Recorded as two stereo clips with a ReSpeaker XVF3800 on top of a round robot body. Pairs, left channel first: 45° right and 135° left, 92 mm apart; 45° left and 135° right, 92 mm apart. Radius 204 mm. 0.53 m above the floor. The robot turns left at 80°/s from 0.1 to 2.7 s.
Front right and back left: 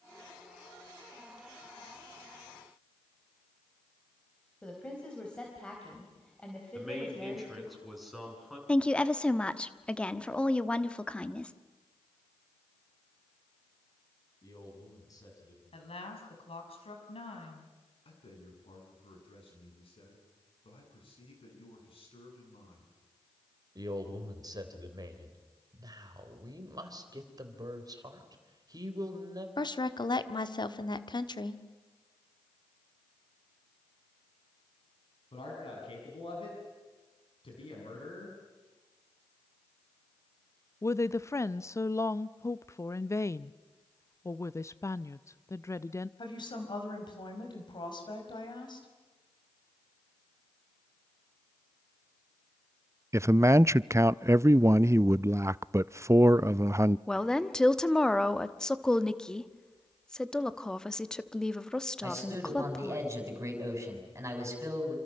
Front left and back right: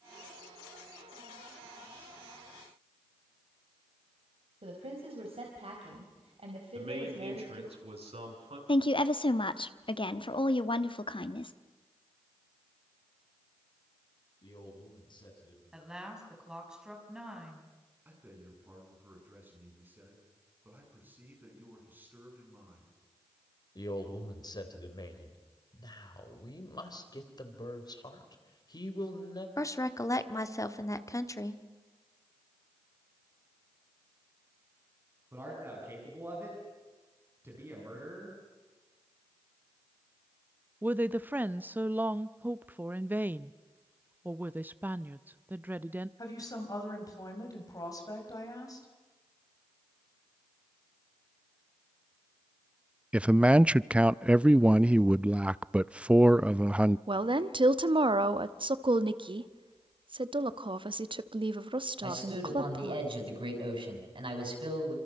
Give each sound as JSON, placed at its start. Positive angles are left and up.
{"t": 4.6, "sound": "a woman speaking", "azimuth_deg": -125, "distance_m": 4.0}
{"t": 6.8, "sound": "a man speaking", "azimuth_deg": -135, "distance_m": 6.5}
{"t": 8.7, "sound": "a woman speaking", "azimuth_deg": 35, "distance_m": 1.4}
{"t": 14.4, "sound": "a man speaking", "azimuth_deg": 5, "distance_m": 6.5}
{"t": 15.7, "sound": "a woman speaking", "azimuth_deg": -55, "distance_m": 5.5}
{"t": 18.1, "sound": "a man speaking", "azimuth_deg": -65, "distance_m": 9.0}
{"t": 23.8, "sound": "a man speaking", "azimuth_deg": 90, "distance_m": 3.5}
{"t": 29.6, "sound": "a woman speaking", "azimuth_deg": -10, "distance_m": 1.6}
{"t": 35.3, "sound": "a man speaking", "azimuth_deg": -70, "distance_m": 5.5}
{"t": 40.8, "sound": "a woman speaking", "azimuth_deg": -80, "distance_m": 0.8}
{"t": 46.2, "sound": "a woman speaking", "azimuth_deg": -10, "distance_m": 5.0}
{"t": 53.1, "sound": "a man speaking", "azimuth_deg": 155, "distance_m": 0.6}
{"t": 57.1, "sound": "a woman speaking", "azimuth_deg": -125, "distance_m": 1.2}
{"t": 62.0, "sound": "a man speaking", "azimuth_deg": -165, "distance_m": 6.5}